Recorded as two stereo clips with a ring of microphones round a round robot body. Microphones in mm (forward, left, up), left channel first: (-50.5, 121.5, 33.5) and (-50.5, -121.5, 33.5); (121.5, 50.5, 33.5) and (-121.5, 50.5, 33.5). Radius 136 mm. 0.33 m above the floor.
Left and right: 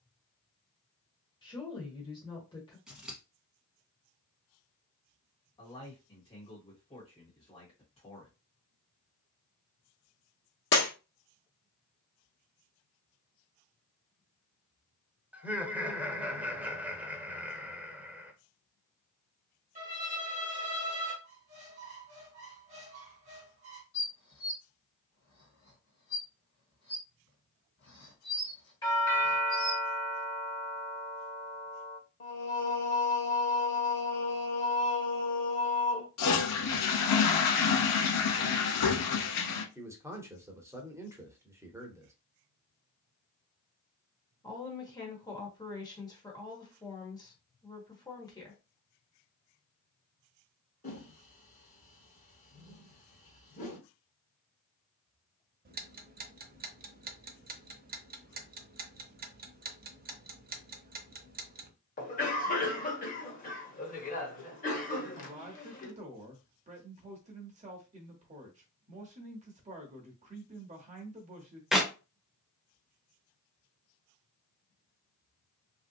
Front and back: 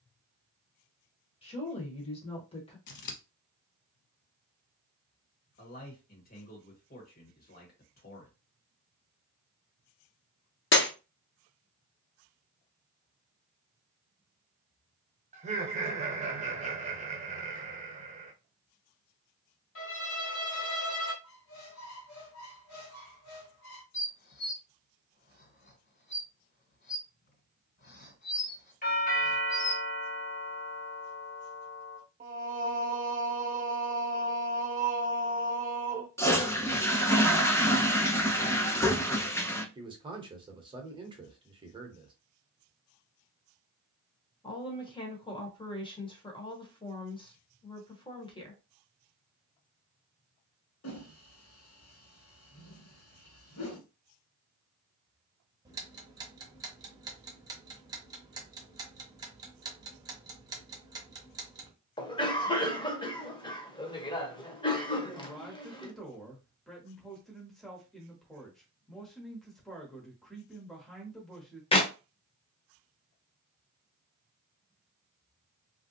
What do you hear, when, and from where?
1.4 s a woman speaking: 40° left, 1.2 m
2.9 s scissors: 5° right, 0.8 m
5.6 s a man speaking: 30° left, 1.3 m
10.7 s breaking glass: 40° left, 1.3 m
15.3 s laughter: 165° right, 1.0 m
19.8 s a violin: 30° right, 1.8 m
21.2 s a squeak: 30° right, 1.7 m
23.9 s dishes clattering: 45° left, 2 m
28.8 s a doorbell: 25° left, 2 m
32.2 s singing: 125° left, 1.1 m
36.2 s a toilet flushing: 80° left, 0.6 m
39.8 s a man speaking: 150° right, 0.9 m
44.4 s a woman speaking: 40° left, 1.1 m
50.8 s a whoosh: 30° left, 1.4 m
55.6 s ticking: 115° right, 0.7 m
62.0 s a cough: 60° left, 1.0 m
65.2 s a man speaking: 85° right, 0.9 m
71.7 s a clap: 5° right, 0.6 m